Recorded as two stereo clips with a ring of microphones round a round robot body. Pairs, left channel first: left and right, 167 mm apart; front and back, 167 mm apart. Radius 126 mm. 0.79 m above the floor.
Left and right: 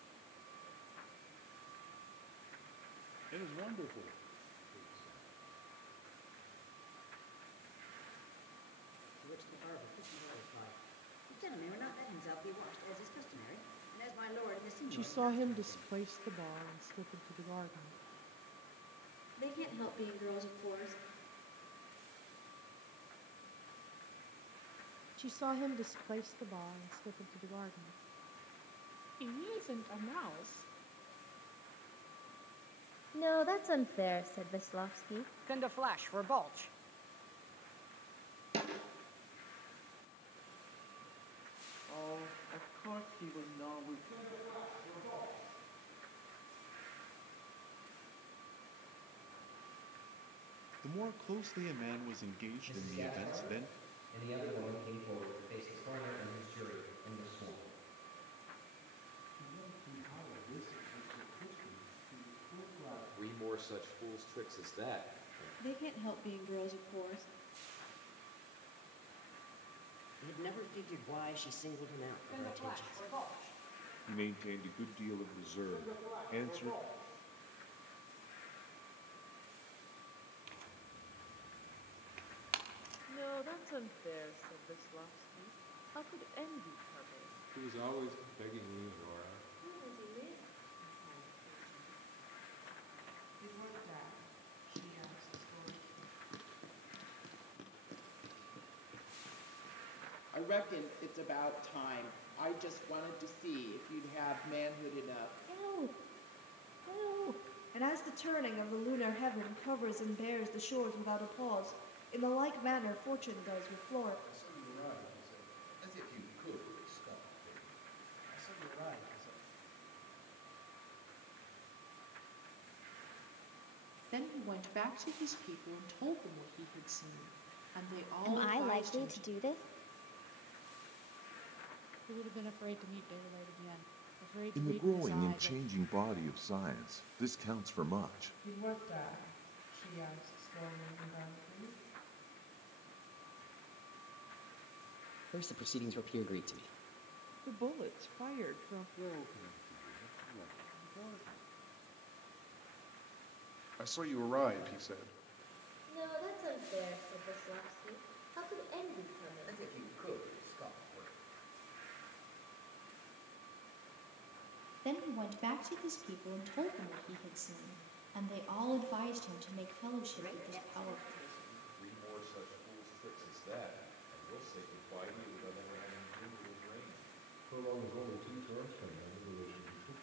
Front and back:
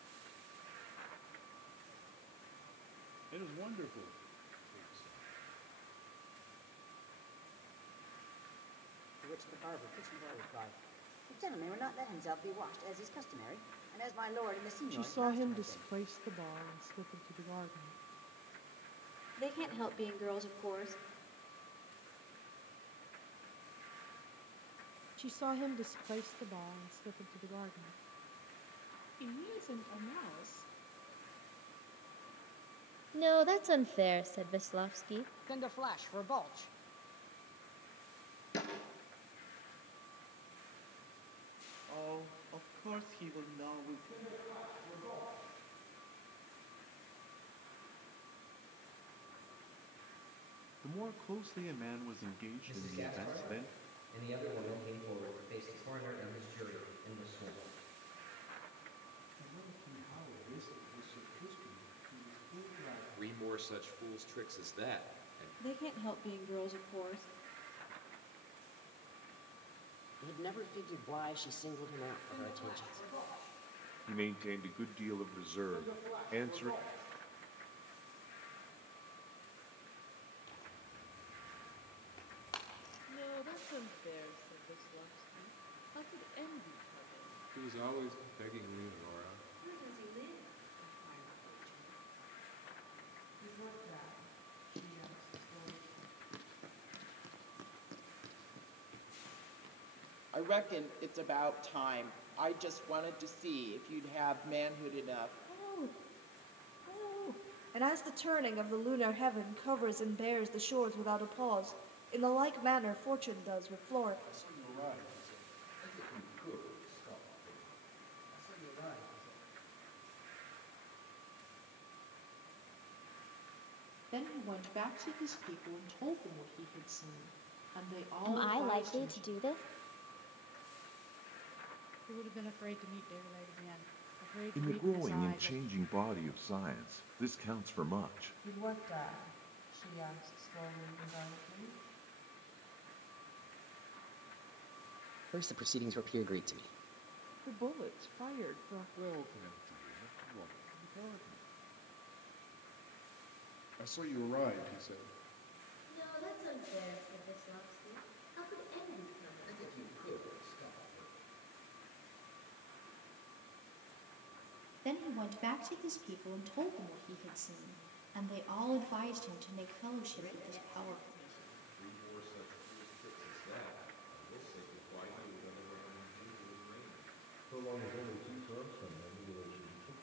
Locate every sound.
3.3 s a man speaking: 125° right, 0.8 m; by 5.3 s 175° right, 2 m
9.2 s a man speaking: 110° left, 2 m
14.9 s a woman speaking: 135° right, 0.5 m
19.4 s a woman speaking: 85° left, 2.5 m
25.2 s a woman speaking: 140° right, 0.5 m
29.2 s a woman speaking: 10° left, 1.6 m
33.1 s a woman speaking: 160° left, 0.6 m
35.5 s a man speaking: 25° right, 0.5 m
38.5 s a snare drum: 40° right, 5 m
41.9 s a man speaking: 165° left, 1.5 m
44.1 s a man speaking: 110° right, 8 m
50.8 s a man speaking: 100° right, 0.9 m
52.7 s a man speaking: 140° right, 5 m
59.4 s a man speaking: 170° right, 5.5 m
63.2 s a man speaking: 160° right, 1.9 m
65.6 s a woman speaking: 55° left, 1.7 m
70.2 s a man speaking: 60° left, 2.5 m
72.3 s a man speaking: 10° left, 5.5 m
74.1 s a man speaking: 100° left, 1.1 m
75.7 s a man speaking: 170° right, 3 m
80.5 s tearing paper: 70° right, 1.8 m
83.1 s a woman speaking: 15° left, 1.4 m
87.5 s a man speaking: 145° right, 1.4 m
89.6 s a woman speaking: 165° right, 2.5 m
93.4 s a woman speaking: 55° right, 5.5 m
94.8 s running footsteps: 110° right, 2.5 m; by 100.1 s 165° right, 6 m
100.3 s a woman speaking: 135° left, 1.6 m
105.5 s a woman speaking: 55° right, 1.2 m
107.7 s a woman speaking: 130° left, 1.6 m
114.3 s a man speaking: 135° left, 4.5 m
115.8 s a man speaking: 75° right, 5 m
118.3 s a man speaking: 60° right, 4.5 m
124.1 s a woman speaking: 120° right, 1.7 m
128.2 s a woman speaking: 55° left, 1.0 m
132.1 s a woman speaking: 95° right, 1.1 m
134.6 s a man speaking: 125° right, 0.7 m
138.4 s a woman speaking: 60° left, 4 m
145.3 s a man speaking: 125° left, 0.9 m
147.5 s a woman speaking: 130° right, 0.6 m
149.0 s a man speaking: 150° left, 1.2 m
153.8 s a man speaking: straight ahead, 1.9 m
155.9 s a woman speaking: 25° right, 3 m
159.5 s a man speaking: 15° right, 5 m
164.8 s a woman speaking: 140° right, 1.9 m
170.1 s a woman speaking: 15° right, 9 m
171.8 s a man speaking: 25° right, 4.5 m
177.5 s a man speaking: 75° right, 4 m